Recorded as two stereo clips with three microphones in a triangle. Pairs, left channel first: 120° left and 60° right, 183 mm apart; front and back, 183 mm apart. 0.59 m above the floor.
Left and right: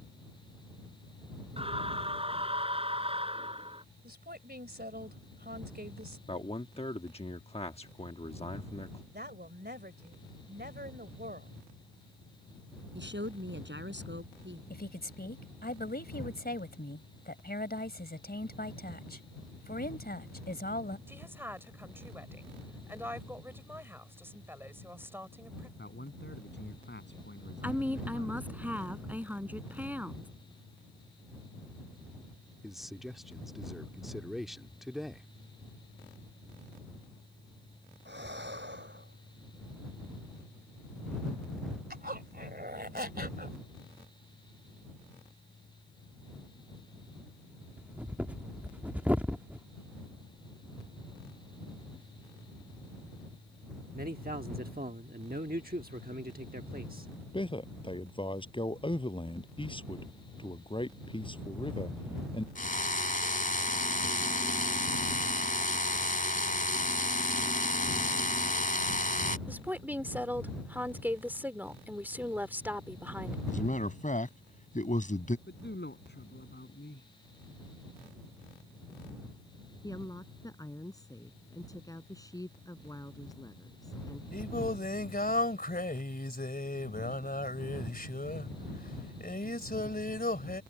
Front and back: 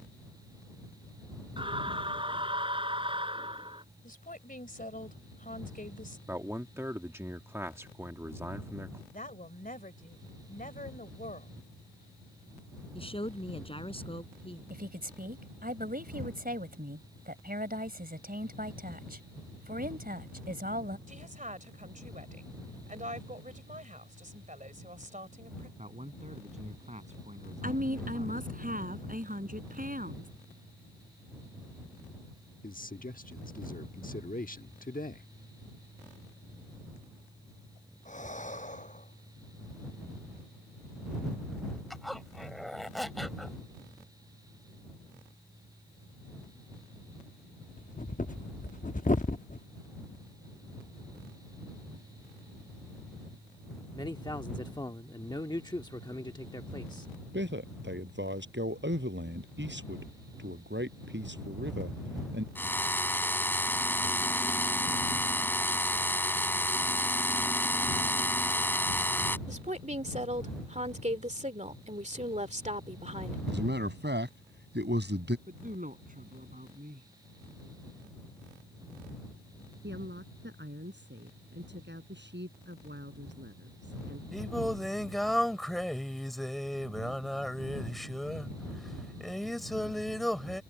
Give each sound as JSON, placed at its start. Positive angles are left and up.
{"t": 1.6, "sound": "a scream", "azimuth_deg": -120}
{"t": 4.0, "sound": "a woman speaking", "azimuth_deg": -35}
{"t": 6.3, "sound": "a man speaking", "azimuth_deg": 115}
{"t": 9.1, "sound": "a woman speaking", "azimuth_deg": -40}
{"t": 12.9, "sound": "a woman speaking", "azimuth_deg": -60}
{"t": 14.7, "sound": "a woman speaking", "azimuth_deg": 145}
{"t": 21.1, "sound": "a woman speaking", "azimuth_deg": -135}
{"t": 25.8, "sound": "a man speaking", "azimuth_deg": 130}
{"t": 27.6, "sound": "a woman speaking", "azimuth_deg": -140}
{"t": 32.6, "sound": "a man speaking", "azimuth_deg": 30}
{"t": 38.0, "sound": "breathing", "azimuth_deg": -45}
{"t": 41.9, "sound": "a zipper", "azimuth_deg": -90}
{"t": 47.8, "sound": "breathing", "azimuth_deg": 20}
{"t": 53.9, "sound": "a man speaking", "azimuth_deg": -60}
{"t": 57.3, "sound": "a man speaking", "azimuth_deg": 180}
{"t": 62.5, "sound": "a drill", "azimuth_deg": 80}
{"t": 69.5, "sound": "a woman speaking", "azimuth_deg": -140}
{"t": 73.5, "sound": "a man speaking", "azimuth_deg": 165}
{"t": 75.5, "sound": "a man speaking", "azimuth_deg": 135}
{"t": 79.8, "sound": "a woman speaking", "azimuth_deg": -170}
{"t": 84.3, "sound": "singing", "azimuth_deg": 90}